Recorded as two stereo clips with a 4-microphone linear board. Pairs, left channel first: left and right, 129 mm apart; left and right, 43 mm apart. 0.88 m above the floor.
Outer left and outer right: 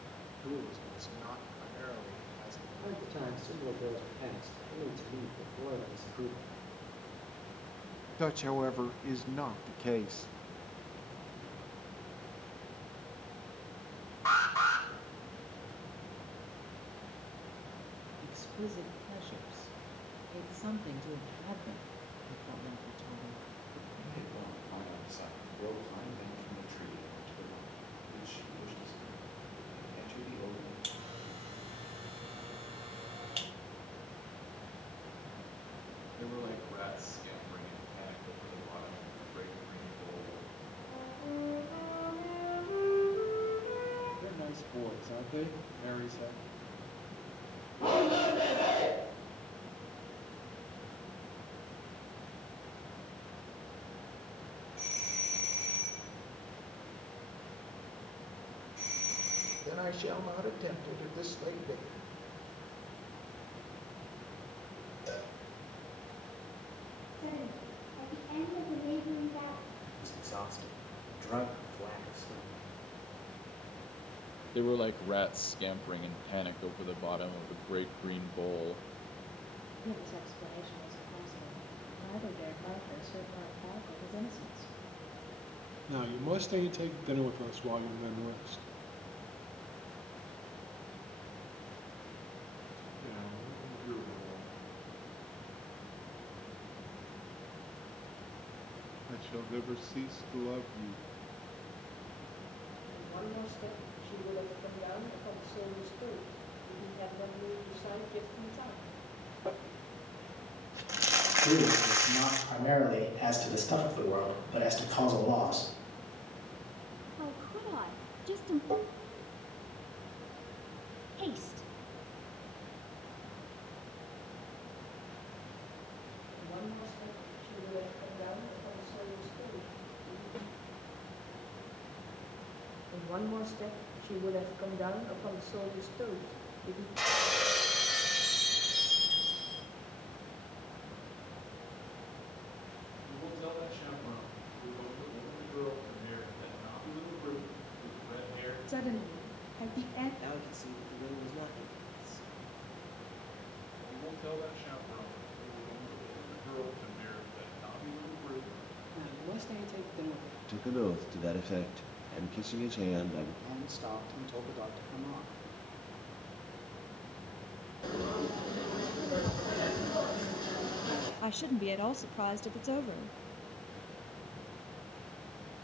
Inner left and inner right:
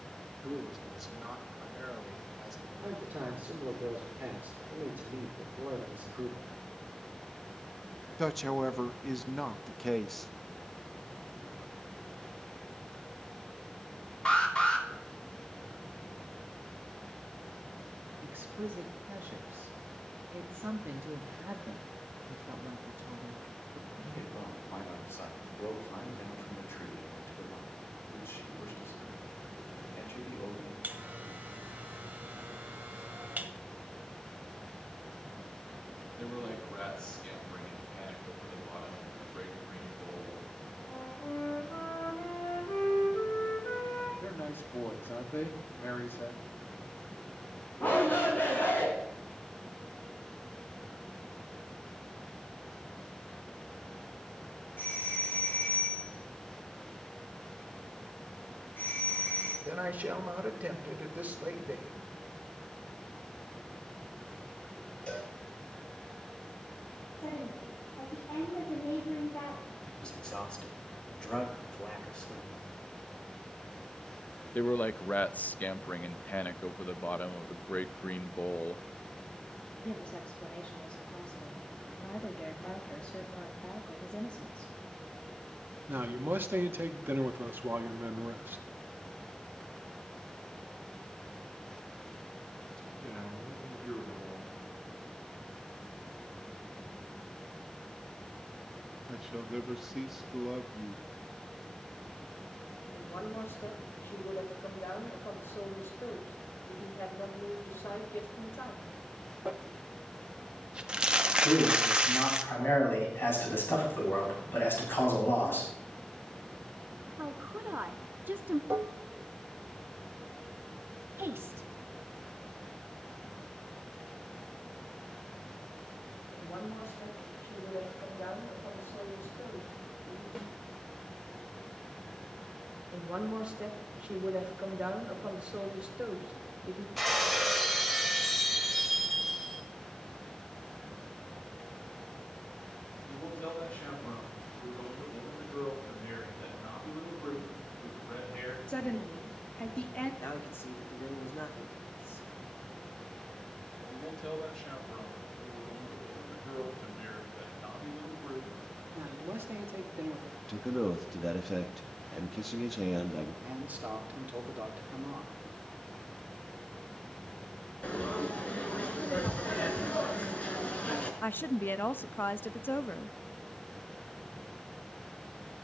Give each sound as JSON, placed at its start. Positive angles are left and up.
{"t": 0.4, "sound": "a man speaking", "side_deg": -5, "distance_m": 3.5}
{"t": 2.7, "sound": "a man speaking", "side_deg": -45, "distance_m": 3.0}
{"t": 8.2, "sound": "a man speaking", "side_deg": 5, "distance_m": 0.7}
{"t": 14.2, "sound": "an alarm", "side_deg": 25, "distance_m": 3.0}
{"t": 18.2, "sound": "a woman speaking", "side_deg": -55, "distance_m": 1.4}
{"t": 23.9, "sound": "a man speaking", "side_deg": 80, "distance_m": 5.0}
{"t": 30.8, "sound": "a buzzer", "side_deg": -45, "distance_m": 1.2}
{"t": 36.2, "sound": "a man speaking", "side_deg": 20, "distance_m": 6.5}
{"t": 40.9, "sound": "a flute", "side_deg": 70, "distance_m": 3.5}
{"t": 44.2, "sound": "a man speaking", "side_deg": 65, "distance_m": 2.0}
{"t": 47.8, "sound": "a shout", "side_deg": 50, "distance_m": 9.0}
{"t": 54.8, "sound": "a doorbell", "side_deg": 60, "distance_m": 9.0}
{"t": 59.6, "sound": "a man speaking", "side_deg": -40, "distance_m": 3.0}
{"t": 65.1, "sound": "a cowbell", "side_deg": 25, "distance_m": 6.5}
{"t": 67.2, "sound": "a woman speaking", "side_deg": 70, "distance_m": 6.5}
{"t": 70.0, "sound": "a man speaking", "side_deg": 20, "distance_m": 5.0}
{"t": 74.5, "sound": "a man speaking", "side_deg": 45, "distance_m": 0.5}
{"t": 79.8, "sound": "a woman speaking", "side_deg": 30, "distance_m": 1.5}
{"t": 85.9, "sound": "a man speaking", "side_deg": -55, "distance_m": 1.6}
{"t": 92.8, "sound": "a man speaking", "side_deg": 20, "distance_m": 7.0}
{"t": 99.1, "sound": "a man speaking", "side_deg": -5, "distance_m": 0.7}
{"t": 102.9, "sound": "a woman speaking", "side_deg": 70, "distance_m": 4.5}
{"t": 109.5, "sound": "crumpling", "side_deg": -20, "distance_m": 1.2}
{"t": 111.4, "sound": "a man speaking", "side_deg": 60, "distance_m": 8.0}
{"t": 117.2, "sound": "a woman speaking", "side_deg": -45, "distance_m": 1.4}
{"t": 118.7, "sound": "dishes clattering", "side_deg": -60, "distance_m": 0.6}
{"t": 121.2, "sound": "a woman speaking", "side_deg": -60, "distance_m": 1.3}
{"t": 126.3, "sound": "a woman speaking", "side_deg": 75, "distance_m": 6.0}
{"t": 130.3, "sound": "a snare drum", "side_deg": 15, "distance_m": 4.0}
{"t": 132.9, "sound": "a woman speaking", "side_deg": -25, "distance_m": 3.0}
{"t": 137.0, "sound": "breaking glass", "side_deg": 0, "distance_m": 1.9}
{"t": 143.1, "sound": "a man speaking", "side_deg": 35, "distance_m": 10.0}
{"t": 148.7, "sound": "a woman speaking", "side_deg": 30, "distance_m": 2.5}
{"t": 150.2, "sound": "a man speaking", "side_deg": 70, "distance_m": 2.5}
{"t": 153.9, "sound": "a man speaking", "side_deg": 15, "distance_m": 5.0}
{"t": 158.9, "sound": "a man speaking", "side_deg": -60, "distance_m": 2.0}
{"t": 160.4, "sound": "a man speaking", "side_deg": 5, "distance_m": 1.1}
{"t": 163.4, "sound": "a man speaking", "side_deg": -40, "distance_m": 2.5}
{"t": 167.8, "sound": "frying", "side_deg": 35, "distance_m": 2.5}
{"t": 171.2, "sound": "a woman speaking", "side_deg": 55, "distance_m": 0.5}